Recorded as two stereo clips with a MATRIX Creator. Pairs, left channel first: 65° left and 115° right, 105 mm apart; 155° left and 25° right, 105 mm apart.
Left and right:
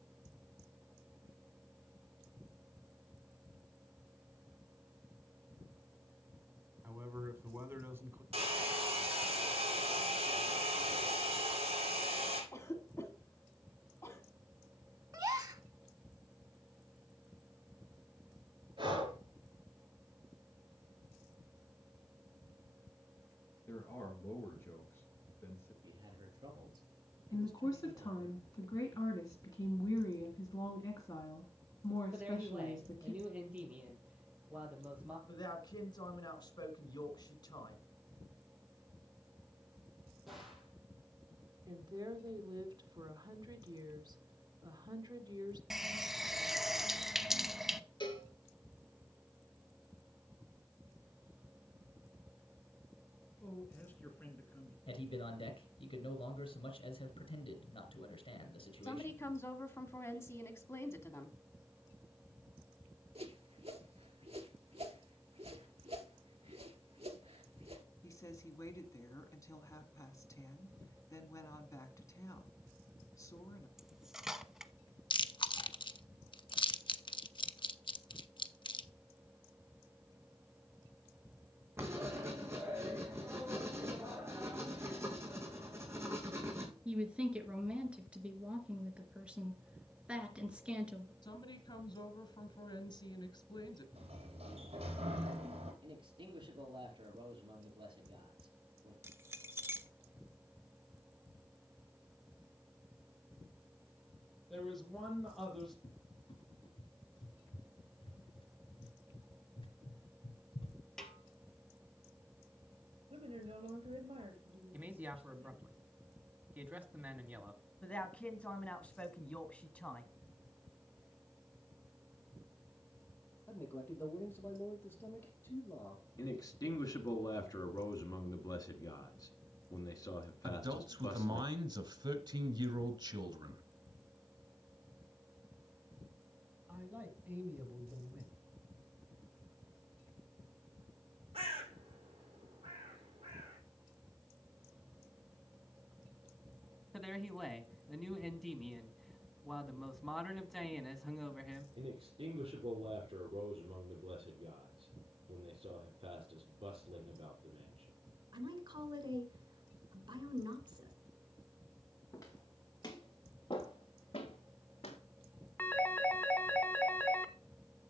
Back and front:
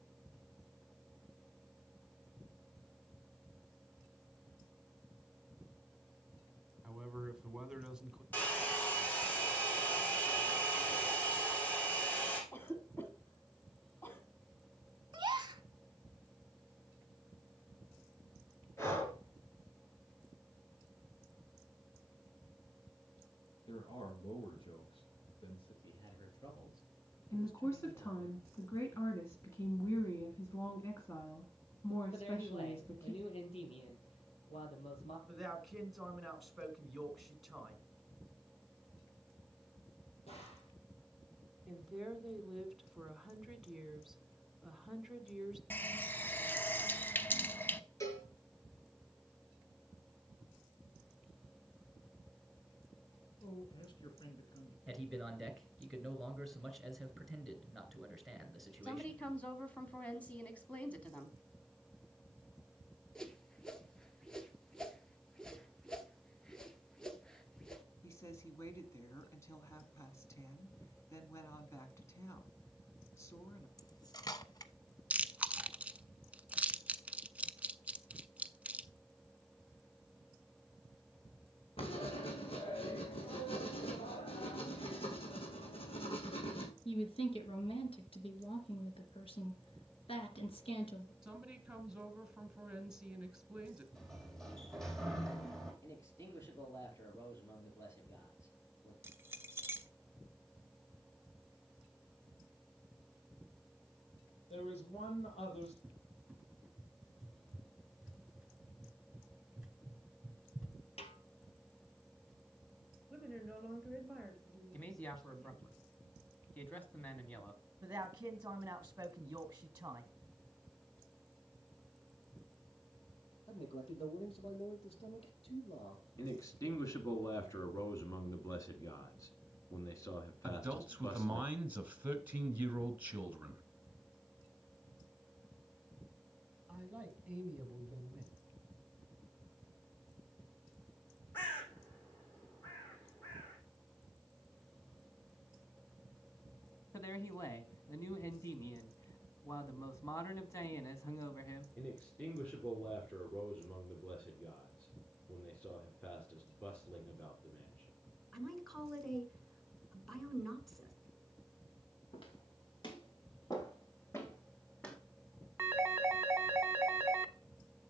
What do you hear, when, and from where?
6.8 s a man speaking: 95° right, 1.3 m
8.3 s a hair dryer: 130° right, 3 m
12.5 s a cough: 105° left, 1.7 m
15.1 s a gasp: 60° right, 0.7 m
18.8 s breathing: 140° right, 3.5 m
23.7 s a man speaking: 130° left, 3.5 m
25.8 s a man speaking: 155° right, 3.5 m
27.3 s a woman speaking: 105° left, 1.7 m
32.1 s a man speaking: 170° left, 4.5 m
35.3 s a man speaking: 65° left, 2.5 m
40.3 s a gunshot: 160° left, 4.5 m
41.7 s a woman speaking: 110° right, 1.3 m
45.7 s a running tap: 165° left, 0.7 m
48.0 s a cowbell: 100° left, 3.5 m
53.4 s a man speaking: 135° left, 2 m
54.9 s a man speaking: 70° left, 2.5 m
58.8 s a woman speaking: 95° left, 1.7 m
63.1 s a whoosh: 120° right, 1.5 m
68.0 s a woman speaking: 110° left, 1.8 m
73.8 s cutlery clinking: 165° left, 0.9 m
75.1 s chewing: 50° left, 0.6 m
81.8 s writing: 175° right, 2.5 m
86.8 s a woman speaking: 170° left, 3 m
91.2 s a woman speaking: 60° left, 2 m
94.0 s a sliding door: 115° right, 3.5 m
95.8 s a man speaking: 140° right, 4 m
99.0 s keys jangling: 65° right, 0.8 m
104.5 s a man speaking: 155° left, 6 m
105.8 s a cupboard door: 60° left, 2.5 m
111.0 s a snare drum: 155° left, 2.5 m
113.1 s a woman speaking: 115° right, 3.5 m
114.7 s a man speaking: 155° right, 1.3 m
117.8 s a man speaking: 10° left, 1.5 m
123.5 s a man speaking: 135° left, 4.5 m
126.2 s a man speaking: 105° left, 2 m
130.4 s a man speaking: 90° right, 1.5 m
136.7 s a man speaking: 75° right, 1.5 m
141.3 s a bird: 130° right, 4 m
146.9 s a man speaking: 155° left, 1.2 m
151.8 s a man speaking: 130° right, 3 m
158.3 s a woman speaking: 115° right, 2.5 m
162.1 s footsteps: 125° left, 3.5 m; by 165.0 s 80° left, 3 m
165.6 s a phone ringing: 15° left, 0.8 m